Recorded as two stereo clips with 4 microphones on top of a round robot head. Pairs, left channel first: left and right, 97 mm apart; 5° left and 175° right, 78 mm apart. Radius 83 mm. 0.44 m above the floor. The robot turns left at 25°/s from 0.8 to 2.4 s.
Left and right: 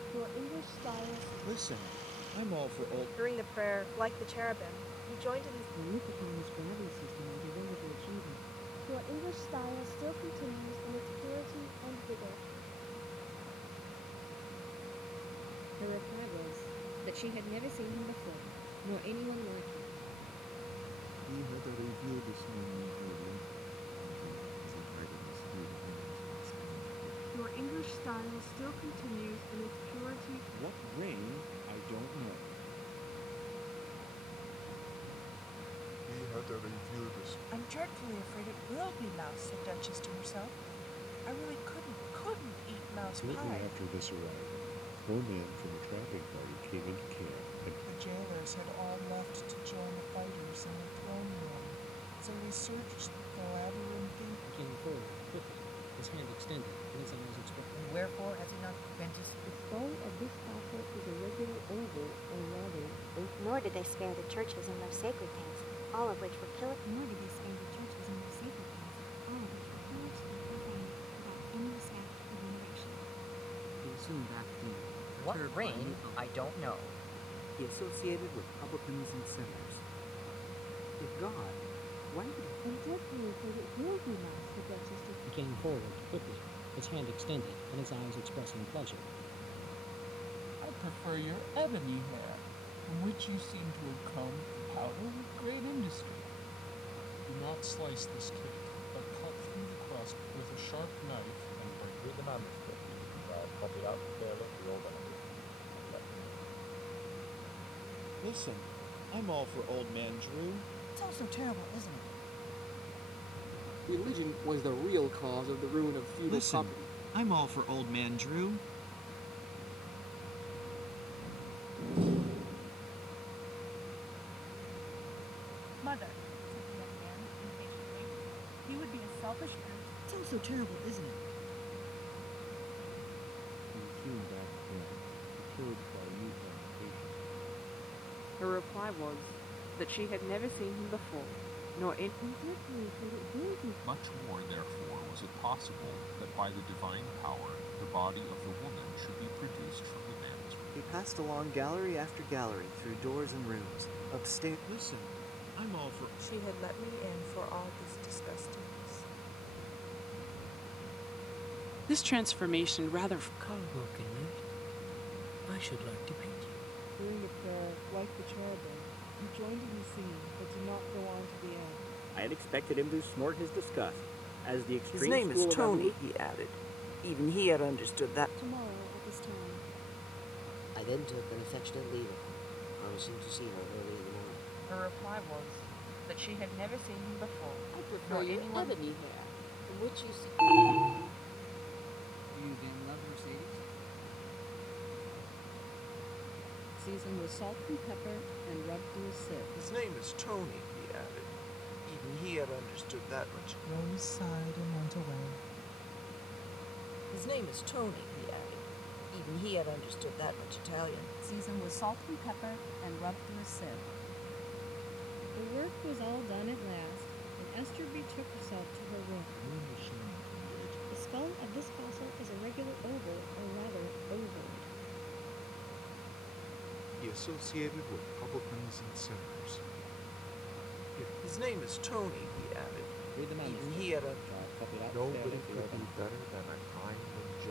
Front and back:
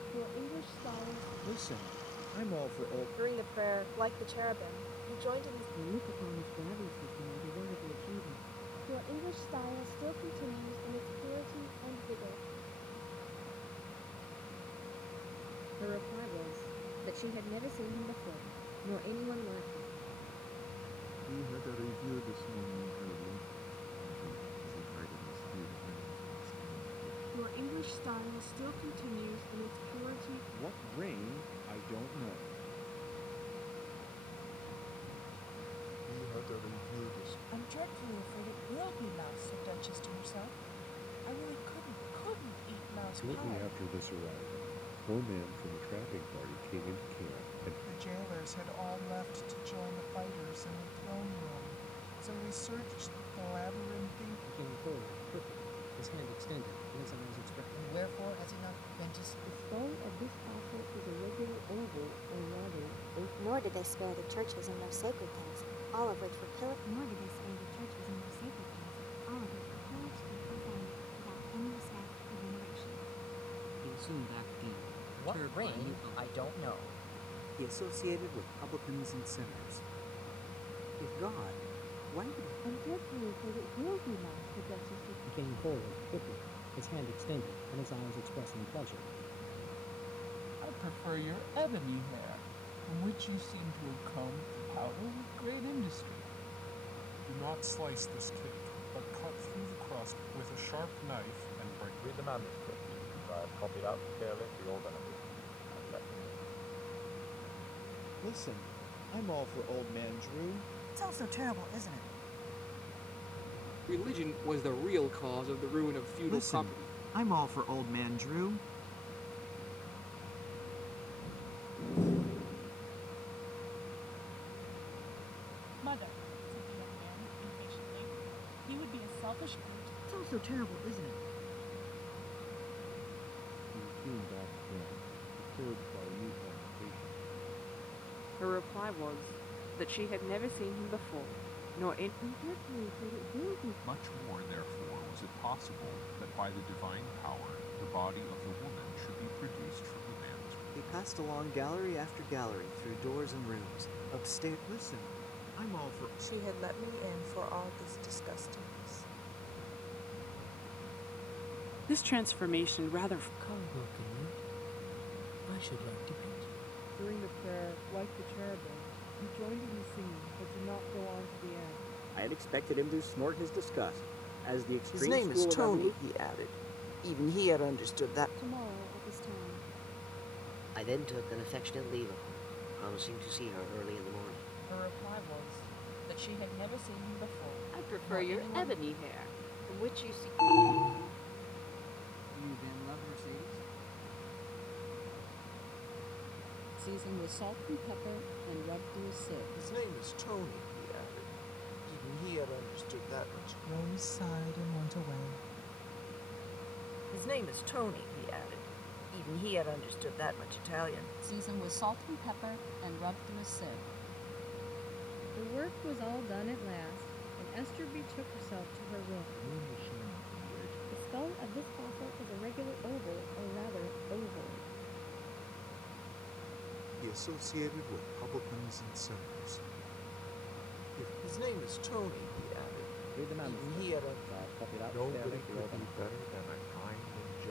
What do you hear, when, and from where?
0.1 s a woman speaking: 35° right; by 1.4 s 50° right
1.4 s a man speaking: 40° right; by 3.1 s 65° right
3.2 s a woman speaking: 175° right
5.8 s a woman speaking: 105° right
8.9 s a woman speaking: 150° right
15.8 s a woman speaking: 120° right
21.3 s a man speaking: 95° right
27.3 s a woman speaking: 170° left
30.5 s a man speaking: 90° right
36.1 s a man speaking: straight ahead
37.5 s a woman speaking: 5° left
43.2 s a man speaking: 110° right
47.9 s a woman speaking: 90° right
54.5 s a man speaking: 120° right
57.7 s a man speaking: 15° left
59.5 s a woman speaking: 170° right
63.4 s a woman speaking: 170° right
66.8 s a woman speaking: 85° right
73.8 s a man speaking: 150° right
75.2 s a man speaking: 10° left
77.6 s a man speaking: 150° left
82.6 s a woman speaking: 80° right
85.3 s a man speaking: 65° right
90.6 s a woman speaking: 135° right
97.3 s a man speaking: 130° left
102.0 s a man speaking: 75° left
108.2 s a man speaking: 55° right
111.0 s a man speaking: 130° left
113.9 s a man speaking: 95° right
116.3 s a man speaking: 115° right
121.8 s a door slam: 60° right
125.8 s a woman speaking: 160° right
130.1 s a man speaking: 95° right
133.7 s a man speaking: 105° right
138.4 s a woman speaking: 40° left
142.2 s a woman speaking: 90° right
143.8 s a man speaking: 50° right
150.8 s a man speaking: 35° right
154.7 s a man speaking: 60° right
156.2 s a woman speaking: 145° left
161.9 s a woman speaking: 10° right
163.4 s a man speaking: straight ahead
167.0 s a woman speaking: 70° right
172.2 s a man speaking: 150° right
174.9 s a woman speaking: 25° left
178.4 s a woman speaking: 125° right
180.8 s a man speaking: 110° left
184.7 s a woman speaking: 15° right
187.7 s a woman speaking: 75° left
190.4 s an alarm: 20° right
192.3 s a man speaking: 120° right
196.8 s a woman speaking: 175° left
199.6 s a woman speaking: 10° right
203.7 s a woman speaking: 40° left
207.1 s a woman speaking: 70° left
211.2 s a woman speaking: 155° left
215.4 s a woman speaking: 90° right
219.3 s a man speaking: 100° right
220.9 s a woman speaking: 105° right
227.0 s a man speaking: 165° left
231.2 s a woman speaking: 5° right
233.2 s a man speaking: 115° right
234.9 s a man speaking: 50° right